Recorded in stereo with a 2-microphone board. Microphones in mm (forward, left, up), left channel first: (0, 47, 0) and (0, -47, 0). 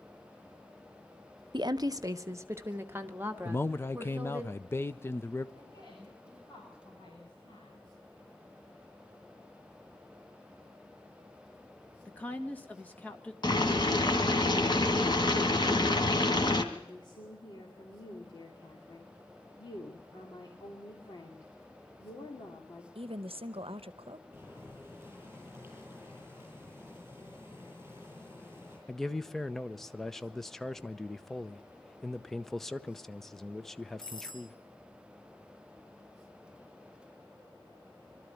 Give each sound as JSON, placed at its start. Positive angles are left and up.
{"t": 1.5, "sound": "a woman speaking", "side_deg": -50, "distance_m": 0.7}
{"t": 3.5, "sound": "a man speaking", "side_deg": 25, "distance_m": 0.6}
{"t": 5.6, "sound": "a woman speaking", "side_deg": 50, "distance_m": 7.0}
{"t": 12.1, "sound": "a woman speaking", "side_deg": 15, "distance_m": 1.9}
{"t": 13.4, "sound": "boiling", "side_deg": 50, "distance_m": 1.9}
{"t": 16.7, "sound": "a woman speaking", "side_deg": 55, "distance_m": 2.5}
{"t": 22.9, "sound": "a woman speaking", "side_deg": -90, "distance_m": 0.8}
{"t": 24.3, "sound": "boiling", "side_deg": -20, "distance_m": 9.0}
{"t": 28.9, "sound": "a man speaking", "side_deg": 5, "distance_m": 0.7}
{"t": 34.0, "sound": "a doorbell", "side_deg": 55, "distance_m": 1.7}